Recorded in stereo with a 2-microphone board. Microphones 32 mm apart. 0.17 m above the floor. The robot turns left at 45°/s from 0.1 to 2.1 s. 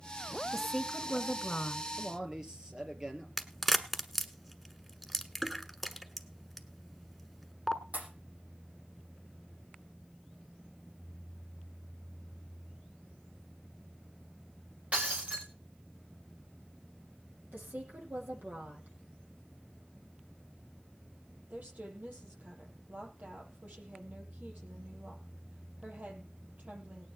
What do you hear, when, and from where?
0.5 s a woman speaking: 170° right, 1.4 m; by 1.9 s 125° left, 1.4 m
2.0 s a man speaking: 15° right (ahead or behind), 3.5 m; by 3.3 s 25° right (ahead or behind), 3.5 m
3.4 s a crack: centre (ahead or behind), 1.1 m
7.9 s a pop: 55° right (ahead or behind), 4.5 m
14.9 s breaking glass: 40° right (ahead or behind), 4 m
17.5 s a woman speaking: 75° right (ahead or behind), 8 m
21.5 s a woman speaking: 60° right (ahead or behind), 5.5 m